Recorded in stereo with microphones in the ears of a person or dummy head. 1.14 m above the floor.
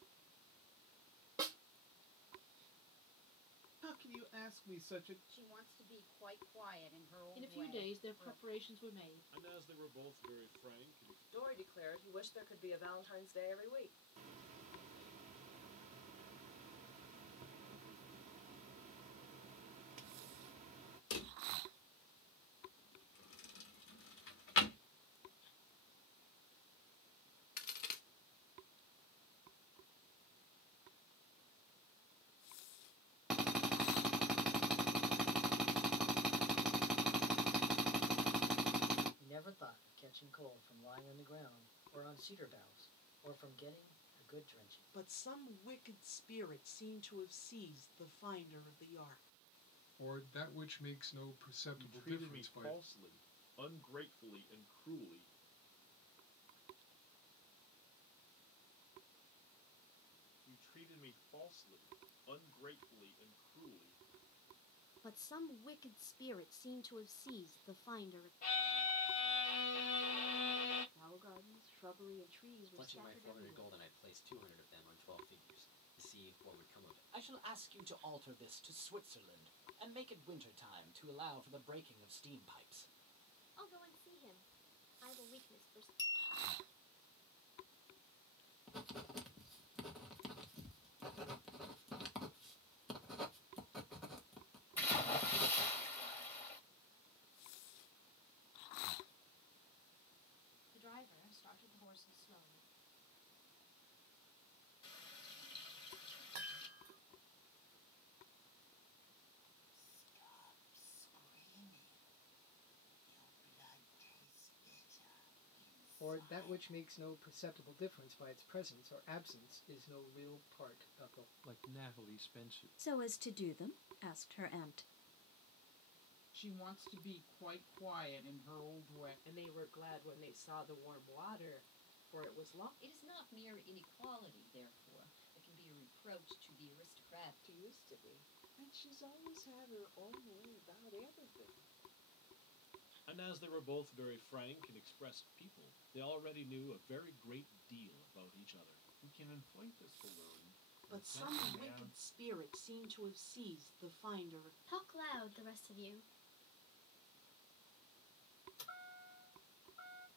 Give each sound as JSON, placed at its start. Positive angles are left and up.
{"t": 1.4, "sound": "a snare drum", "side_deg": -20, "distance_m": 1.4}
{"t": 3.8, "sound": "a man speaking", "side_deg": -15, "distance_m": 0.8}
{"t": 5.3, "sound": "a woman speaking", "side_deg": 5, "distance_m": 0.7}
{"t": 7.3, "sound": "a woman speaking", "side_deg": 30, "distance_m": 1.3}
{"t": 9.3, "sound": "a man speaking", "side_deg": -50, "distance_m": 0.6}
{"t": 11.3, "sound": "a woman speaking", "side_deg": 70, "distance_m": 1.1}
{"t": 14.2, "sound": "a hiss", "side_deg": -40, "distance_m": 0.6}
{"t": 21.1, "sound": "a drawer", "side_deg": 65, "distance_m": 0.9}
{"t": 27.6, "sound": "a crack", "side_deg": 50, "distance_m": 0.7}
{"t": 33.3, "sound": "a drill", "side_deg": -5, "distance_m": 0.7}
{"t": 39.2, "sound": "a man speaking", "side_deg": 20, "distance_m": 1.6}
{"t": 44.9, "sound": "a woman speaking", "side_deg": 50, "distance_m": 1.2}
{"t": 50.0, "sound": "a man speaking", "side_deg": 60, "distance_m": 1.3}
{"t": 51.8, "sound": "a man speaking", "side_deg": 5, "distance_m": 0.7}
{"t": 60.5, "sound": "a man speaking", "side_deg": 40, "distance_m": 1.4}
{"t": 65.0, "sound": "a woman speaking", "side_deg": 20, "distance_m": 0.6}
{"t": 68.4, "sound": "a violin", "side_deg": 45, "distance_m": 1.4}
{"t": 71.0, "sound": "a woman speaking", "side_deg": -5, "distance_m": 0.8}
{"t": 72.8, "sound": "a man speaking", "side_deg": 75, "distance_m": 1.2}
{"t": 77.1, "sound": "a man speaking", "side_deg": -30, "distance_m": 0.8}
{"t": 83.6, "sound": "a woman speaking", "side_deg": 5, "distance_m": 1.3}
{"t": 86.0, "sound": "a clink", "side_deg": 25, "distance_m": 0.8}
{"t": 88.7, "sound": "writing", "side_deg": 0, "distance_m": 1.0}
{"t": 94.8, "sound": "a splash", "side_deg": 15, "distance_m": 1.7}
{"t": 100.7, "sound": "a woman speaking", "side_deg": 25, "distance_m": 1.8}
{"t": 104.8, "sound": "a running tap", "side_deg": 30, "distance_m": 1.7}
{"t": 106.3, "sound": "a chime", "side_deg": -40, "distance_m": 0.9}
{"t": 109.7, "sound": "whispering", "side_deg": 15, "distance_m": 1.6}
{"t": 116.0, "sound": "a man speaking", "side_deg": 50, "distance_m": 0.7}
{"t": 121.4, "sound": "a man speaking", "side_deg": 5, "distance_m": 0.6}
{"t": 122.8, "sound": "a woman speaking", "side_deg": 50, "distance_m": 0.5}
{"t": 126.3, "sound": "a woman speaking", "side_deg": 25, "distance_m": 1.8}
{"t": 129.2, "sound": "a woman speaking", "side_deg": 60, "distance_m": 0.9}
{"t": 132.8, "sound": "a woman speaking", "side_deg": 35, "distance_m": 1.5}
{"t": 137.4, "sound": "a woman speaking", "side_deg": 20, "distance_m": 1.4}
{"t": 143.1, "sound": "a man speaking", "side_deg": 50, "distance_m": 0.8}
{"t": 149.0, "sound": "a man speaking", "side_deg": 50, "distance_m": 0.8}
{"t": 150.9, "sound": "a woman speaking", "side_deg": -25, "distance_m": 1.0}
{"t": 154.7, "sound": "a woman speaking", "side_deg": 25, "distance_m": 1.7}
{"t": 158.6, "sound": "a chime", "side_deg": 60, "distance_m": 1.0}